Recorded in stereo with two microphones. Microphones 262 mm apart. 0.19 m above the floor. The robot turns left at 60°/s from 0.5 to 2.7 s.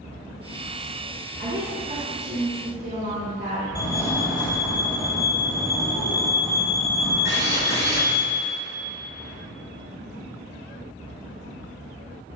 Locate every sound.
1.4 s a woman speaking: 65° right, 1.8 m; by 3.6 s 145° right, 1.8 m
3.8 s a fire alarm: 15° left (ahead or behind), 2.0 m
7.2 s a drill: 45° left (ahead or behind), 2.5 m